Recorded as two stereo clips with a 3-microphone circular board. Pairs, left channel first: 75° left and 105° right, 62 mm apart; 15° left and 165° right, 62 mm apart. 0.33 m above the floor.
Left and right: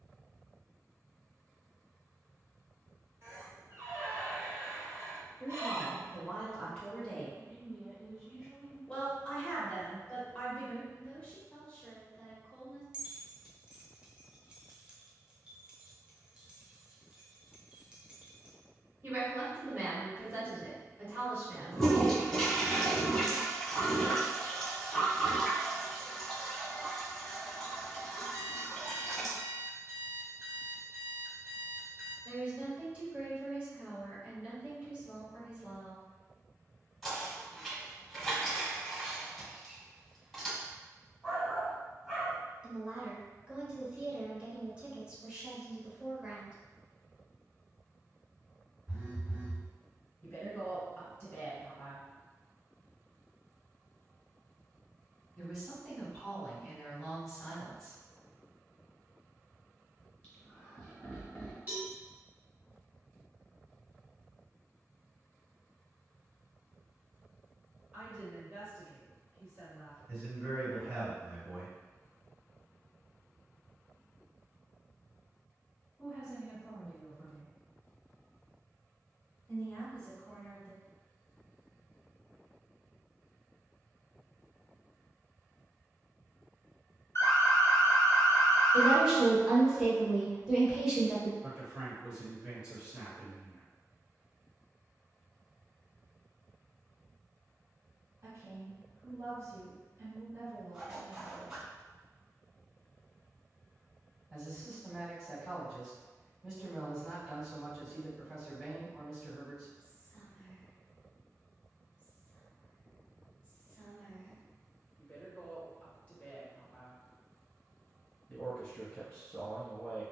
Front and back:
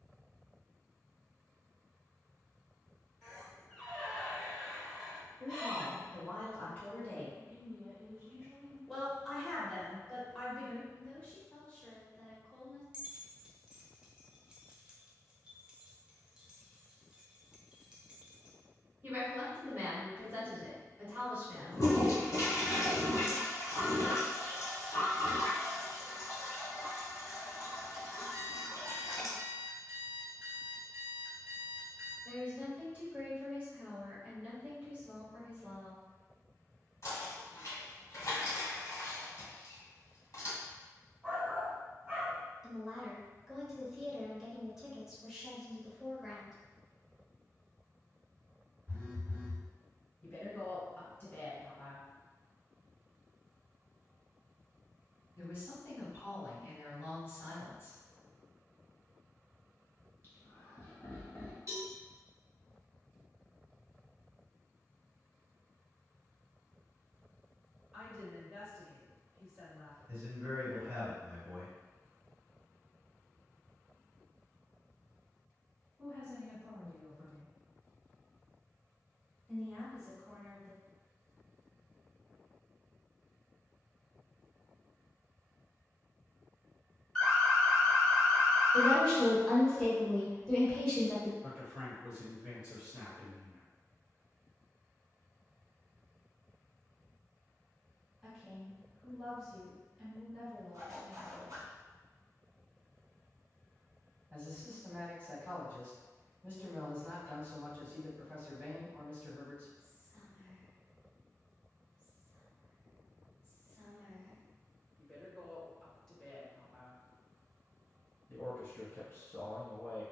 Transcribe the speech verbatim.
Which one? The wild October date. Well, I have them, but I've given. Though she felt sure that a coldness. He recollected the man who had presented it, a talisman. There is nothing too great for his power, and nothing too small for his love. And the latter, going to the theater and getting the tickets, were shoved into the foreground. You better go up to bed, Papa. There was something appalling in their long silence. I didn't investigate, he said, laughing. His invariable habit, my boy. Who has any authority over me? In the opposite corner of the... The letter showed unmistakably the impatience of the... Doctor Frank was in advance of snapping. A king who loves you and will never let you down. As a systematic psychologist, Mister Mill has not done so much as either Professor Vane or Mister Herbert's... Summer. Summer. Summer. You better go up to bed, Papa. The orchestra kept sawing away.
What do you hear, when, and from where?
3.2 s a squeak: 65° right, 1.8 m
5.4 s a woman speaking: 20° left, 0.9 m
7.4 s a woman speaking: 160° right, 0.9 m
8.9 s a woman speaking: 110° left, 0.8 m
10.9 s a woman speaking: 45° left, 0.8 m
12.9 s keys jangling: 130° right, 0.5 m
19.0 s a woman speaking: 135° right, 1.1 m
21.7 s a toilet flushing: 10° right, 0.7 m
28.3 s an alarm clock: 140° right, 0.7 m
32.2 s a woman speaking: 140° right, 1.3 m
37.0 s knocking: 20° right, 1.6 m
41.2 s a shout: 170° right, 1.9 m
42.6 s a woman speaking: 105° right, 0.8 m
48.9 s a phone buzzing: 160° right, 1.6 m
50.2 s a woman speaking: 50° left, 1.1 m
55.4 s a woman speaking: 25° right, 1.9 m
60.2 s laughter: 15° left, 1.4 m
61.7 s a cowbell: 160° right, 1.3 m
67.9 s a woman speaking: 95° right, 1.1 m
70.1 s a man speaking: 155° left, 1.6 m
76.0 s a woman speaking: 170° right, 1.4 m
79.5 s a woman speaking: 120° left, 0.9 m
87.2 s an alarm: 95° left, 0.7 m
88.7 s a woman speaking: 50° right, 0.9 m
91.4 s a man speaking: 130° right, 1.2 m
98.2 s a woman speaking: 70° right, 1.8 m
100.7 s a zipper: straight behind, 1.1 m
104.3 s a man speaking: 165° left, 1.6 m
109.8 s whispering: 40° right, 1.8 m
115.0 s a woman speaking: 90° left, 0.9 m
118.3 s a man speaking: 25° left, 1.1 m